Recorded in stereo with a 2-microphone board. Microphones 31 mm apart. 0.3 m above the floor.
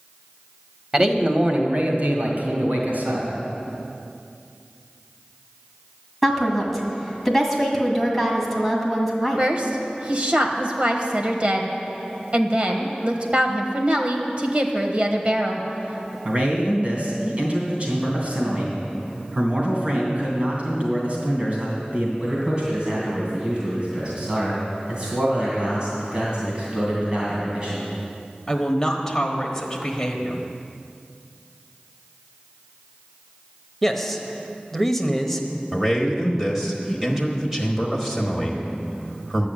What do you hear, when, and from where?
0.9 s a man speaking: 15° right (ahead or behind), 1.2 m; by 3.3 s 70° right (ahead or behind), 2 m
6.2 s a woman speaking: 5° right (ahead or behind), 2 m
9.4 s a woman speaking: 35° right (ahead or behind), 1.2 m
16.2 s a man speaking: 40° right (ahead or behind), 3 m
22.2 s a man speaking: 30° right (ahead or behind), 2.5 m
28.5 s a woman speaking: 20° left (ahead or behind), 1.2 m
33.8 s a man speaking: 10° left (ahead or behind), 1.0 m
35.7 s a man speaking: 5° right (ahead or behind), 1.3 m